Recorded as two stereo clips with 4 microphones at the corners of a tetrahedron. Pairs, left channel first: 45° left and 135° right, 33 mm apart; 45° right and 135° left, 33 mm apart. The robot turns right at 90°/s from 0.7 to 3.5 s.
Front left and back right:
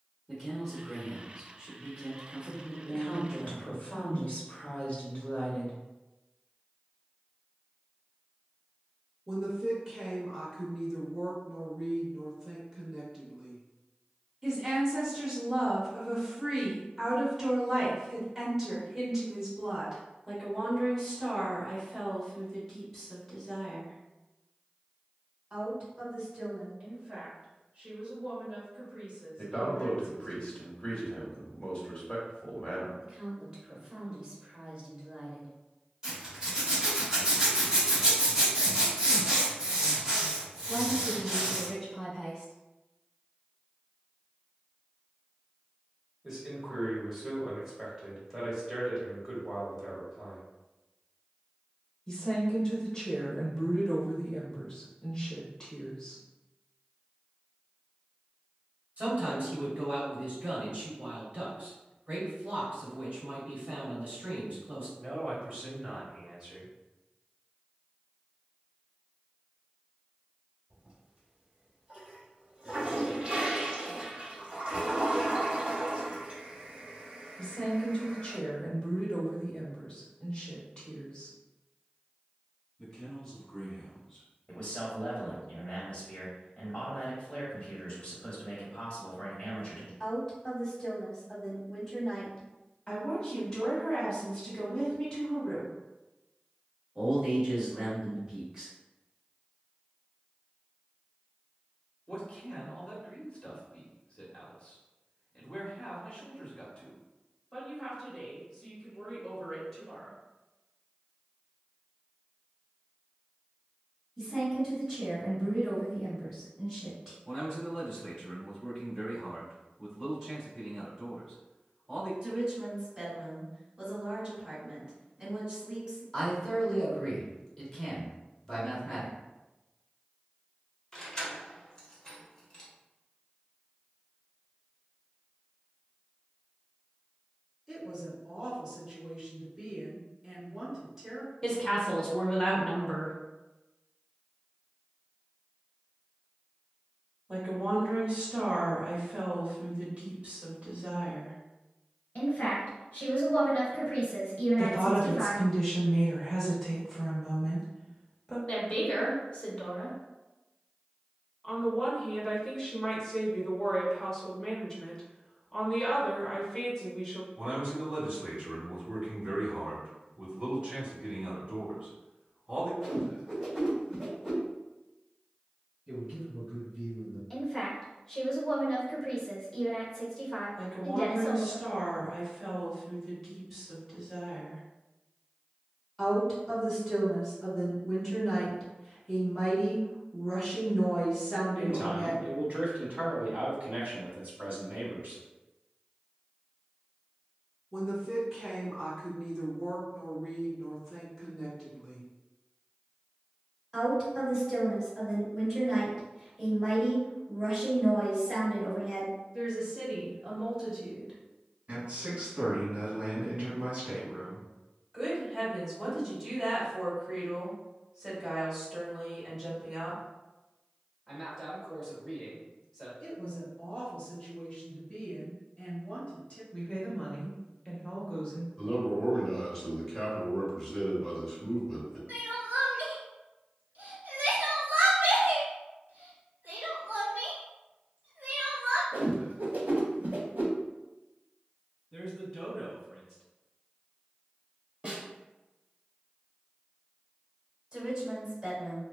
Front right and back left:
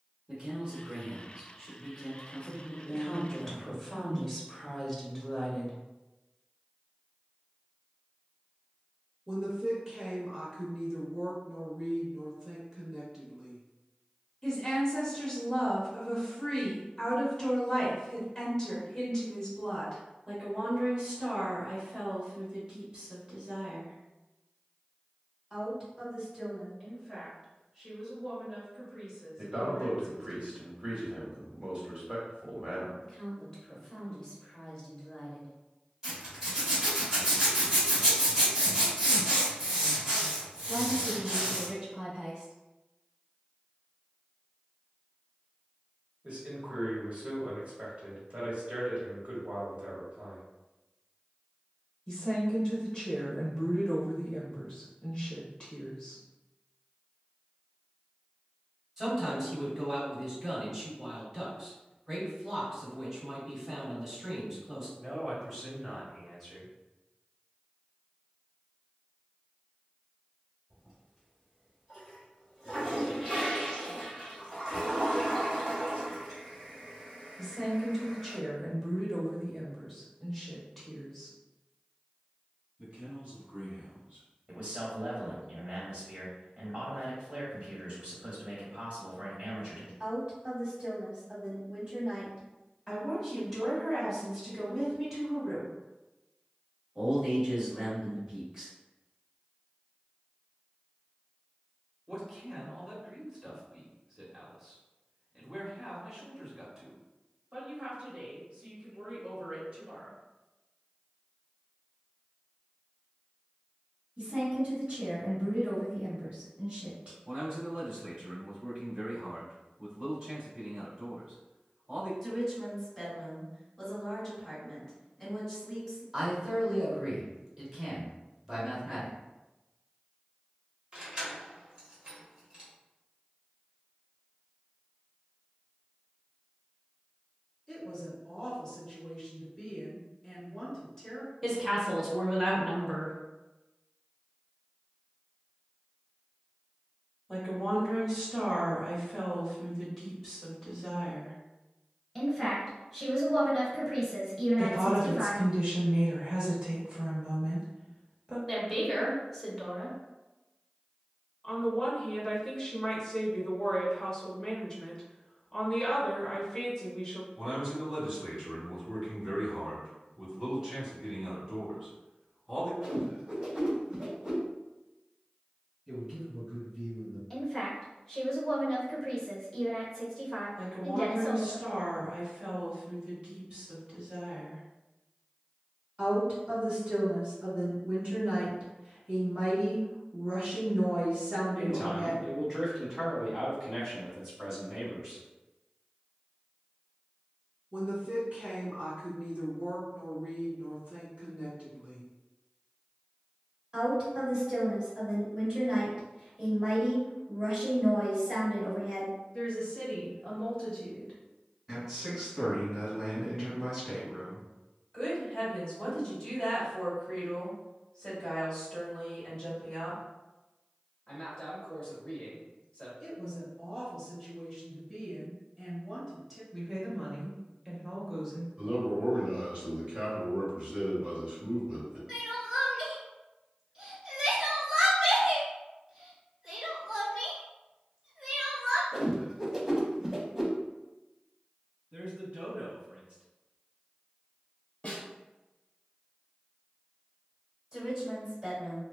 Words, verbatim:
The kennels of greyhounds should be kept comfortably The warm. Count looked profoundly surprised and delighted. When the fit came, I could neither work nor read nor think connectedly. His ancestors' love of a free, out-of-door life had entered into his blood. Like a wandering star, I fell through the deeps of desire. Out of the stillness. In fact, she was a woman of caprices They and bowed low to the priest and greeted him in the most respectful manner. The Count looked profoundly surprised and delighted. Why consider you for the rich pie paste? This inquiry was so unexpected that I stared at him a good while without replying. He sank into the chair and brooded over the embers and shed tears. Sometimes he would go out with his gun and shoot wild ducks, great flocks of which might be found on the streams close. No, I presume not, he answered. He sank into the chair and brooded over the embers and shed tears. The kennels of greyhounds. It was self-leveling in an atmosphere, and automatic flare computers were supposed to make it possible for an amateur to... Out of the stillness of the winter night. I want you, during her absence, to go with me to her room. Old age's lambent peaks. What can all that green stuff be? Said Alice. And where have my shoulders got to? Well, you have today, so you can worry over it tomorrow. He sank into the chair and brooded over the embers and shed tears. When I was in the legislature and was working very hard, with little chance of getting out of doors, all the... To Richmond's bedroom was a large apartment in which sleeps... I thoroughly agree. It can, by mathematics. It was an awful situation to be in, and one to tear... His castles were without number. Like a wandering star, I fell through the deeps of desire. In fact, she was a woman of caprices, even the at thought sixty-five. Of its condition made her hesitate for a moment, but... They're bigger, said Dora. On the one hand, I think she might save you the worry of household management. On the other, I fancy we shall... When I was in the legislature and was working very hard, with little chance of getting out of doors, all the... It would give him a good view in the... In fact, she was a woman of caprices, even at sixty-five. Like a wandering star, I fell through the deeps of desire. Out of the stillness of the winter night, a mighty, rushing noise sounded In time, overhead. It will drift entirely out of connection with its present neighbors. When the fit came, I could neither work nor read nor think connectedly. Out of the stillness of the winter night, a mighty, rushing noise sounded overhead. There is a city, a multitude. At six thirty, Ned Land entered my stateroom. Good heavens, what did you do that for, Creedle? Said Giles sternly and jumping up. I mapped out a course of reading, set up... It was an awful situation to be in, and one to tip... We pay the money, and it all goes in... The number organized and the capital represented by this movement... They don't love me! They don't love me! They don't love me! They don't love me! There's the dodo, for instance. To Richmond's bedroom.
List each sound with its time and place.
0.3 s a man speaking: 170° left, 1.0 m; by 3.7 s 60° left, 1.0 m
2.9 s a woman speaking: 5° right, 1.0 m; by 5.8 s 50° left, 1.0 m
9.3 s a woman speaking: 175° right, 1.0 m
14.4 s a woman speaking: 75° right, 0.8 m
20.3 s a woman speaking: 130° left, 1.4 m
25.5 s a woman speaking: 160° right, 1.8 m
26.8 s a woman speaking: 135° right, 1.2 m
29.4 s a man speaking: 100° left, 1.1 m
33.0 s a woman speaking: 95° right, 1.1 m
36.0 s a zipper: 170° right, 1.4 m
40.7 s a woman speaking: 170° left, 1.3 m
46.2 s a man speaking: 150° left, 1.2 m
52.1 s a woman speaking: 10° right, 0.9 m
59.0 s a man speaking: 145° right, 1.4 m
65.0 s a man speaking: 160° right, 1.7 m
70.7 s a toilet flushing: 135° right, 1.4 m
77.4 s a woman speaking: 35° left, 0.9 m
82.8 s a man speaking: 115° left, 1.5 m
84.5 s a man speaking: 95° left, 1.1 m
90.0 s a woman speaking: 120° left, 1.4 m
92.9 s a woman speaking: 25° left, 1.3 m
97.0 s a man speaking: 175° right, 1.2 m
102.1 s a man speaking: 75° left, 1.0 m
107.5 s a woman speaking: 120° left, 1.5 m
114.2 s a woman speaking: 160° left, 1.7 m
117.2 s a man speaking: 165° left, 1.5 m
122.2 s a woman speaking: 115° right, 1.5 m
126.1 s a man speaking: 95° left, 1.0 m
130.9 s keys jangling: 105° left, 1.0 m
137.7 s a woman speaking: 85° right, 1.0 m
141.4 s a woman speaking: 45° left, 0.8 m
147.3 s a woman speaking: 120° right, 1.3 m
152.2 s a woman speaking: 45° left, 1.4 m
154.6 s a woman speaking: 125° left, 0.9 m
158.5 s a woman speaking: 50° left, 0.9 m
161.4 s a woman speaking: 5° right, 0.9 m
167.4 s a man speaking: 165° right, 1.8 m
172.8 s a whoosh: 150° left, 1.6 m
175.9 s a man speaking: 145° right, 1.8 m
177.3 s a woman speaking: 5° right, 1.0 m
180.6 s a woman speaking: 145° left, 1.6 m
186.0 s a woman speaking: 140° left, 1.9 m
191.5 s a man speaking: 145° right, 1.3 m
197.7 s a woman speaking: 145° left, 1.8 m
203.7 s a woman speaking: 160° left, 1.7 m
209.3 s a woman speaking: 70° right, 1.4 m
211.7 s a man speaking: 130° right, 1.5 m
214.9 s a woman speaking: 50° right, 1.2 m
221.1 s a man speaking: 30° right, 1.1 m
223.0 s a woman speaking: 60° left, 1.5 m
226.5 s a woman speaking: 70° left, 0.9 m
228.6 s a man speaking: 130° left, 1.2 m
232.1 s crying: 150° right, 1.0 m
238.9 s a whoosh: 145° right, 0.6 m
241.9 s a man speaking: 130° left, 2.0 m
244.8 s a snare drum: 85° right, 0.9 m
247.7 s a woman speaking: 175° left, 1.5 m